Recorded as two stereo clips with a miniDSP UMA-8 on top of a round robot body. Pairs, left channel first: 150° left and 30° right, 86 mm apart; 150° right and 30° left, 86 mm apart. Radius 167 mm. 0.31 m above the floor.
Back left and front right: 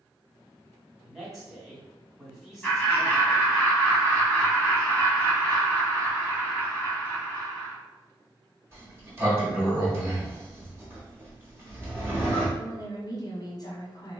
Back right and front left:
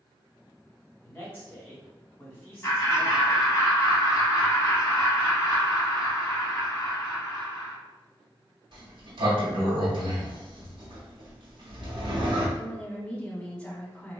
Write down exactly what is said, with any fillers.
The next day, when the feast is over, pocket door opening. When the remedial means are required.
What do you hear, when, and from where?
1.0 s a man speaking: 110° right, 1.6 m
2.6 s laughter: 125° right, 1.4 m
8.7 s a sliding door: 30° left, 1.3 m
12.6 s a woman speaking: 140° left, 1.2 m